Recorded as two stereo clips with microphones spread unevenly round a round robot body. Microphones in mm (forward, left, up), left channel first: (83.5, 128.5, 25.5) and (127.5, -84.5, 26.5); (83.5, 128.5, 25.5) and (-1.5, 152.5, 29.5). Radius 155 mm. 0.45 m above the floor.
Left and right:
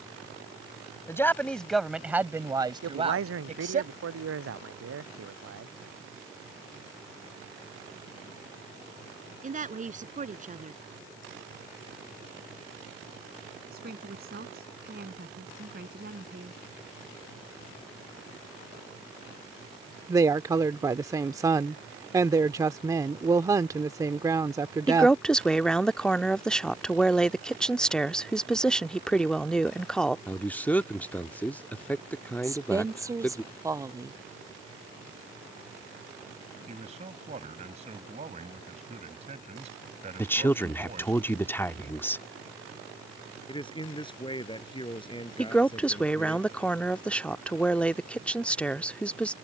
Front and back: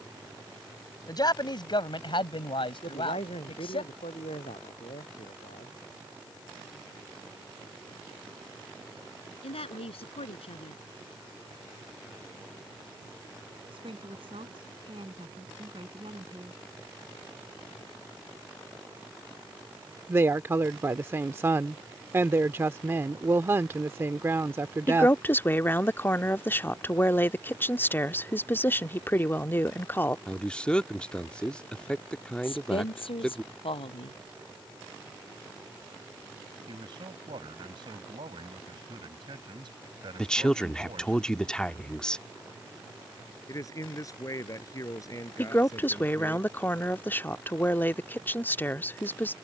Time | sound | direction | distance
1.1 | a man speaking | 25° left | ?
2.8 | a man speaking | 65° right | ?
9.4 | a woman speaking | 25° right | ?
13.7 | a woman speaking | 140° right | ?
20.1 | a woman speaking | 145° right | ?
24.9 | a woman speaking | 20° left | ?
30.3 | a man speaking | 35° left | ?
32.4 | a woman speaking | 5° right | ?
36.7 | a man speaking | 145° right | ?
40.2 | a woman speaking | 40° left | ?
43.5 | a man speaking | 35° left | ?
45.4 | a woman speaking | 25° left | ?